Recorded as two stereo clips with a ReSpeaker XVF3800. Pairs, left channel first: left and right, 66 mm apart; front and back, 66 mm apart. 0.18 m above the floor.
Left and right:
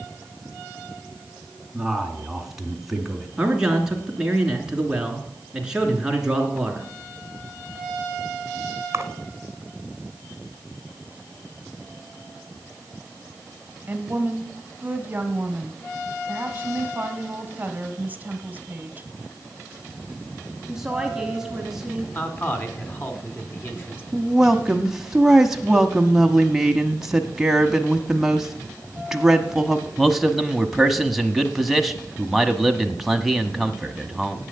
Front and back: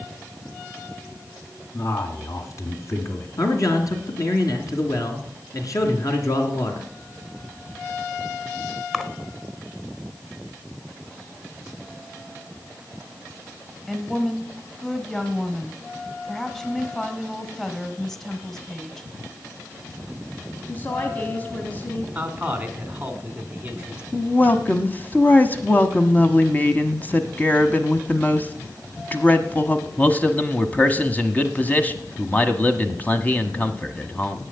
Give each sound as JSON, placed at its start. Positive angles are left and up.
{"t": 1.7, "sound": "a man speaking", "azimuth_deg": -5, "distance_m": 2.5}
{"t": 3.4, "sound": "a man speaking", "azimuth_deg": -10, "distance_m": 2.5}
{"t": 8.9, "sound": "a splash", "azimuth_deg": -85, "distance_m": 0.9}
{"t": 13.9, "sound": "a woman speaking", "azimuth_deg": -75, "distance_m": 1.4}
{"t": 20.7, "sound": "a woman speaking", "azimuth_deg": -20, "distance_m": 1.3}
{"t": 22.1, "sound": "a man speaking", "azimuth_deg": 120, "distance_m": 2.0}
{"t": 24.1, "sound": "a woman speaking", "azimuth_deg": -15, "distance_m": 1.1}
{"t": 30.0, "sound": "a man speaking", "azimuth_deg": -5, "distance_m": 1.0}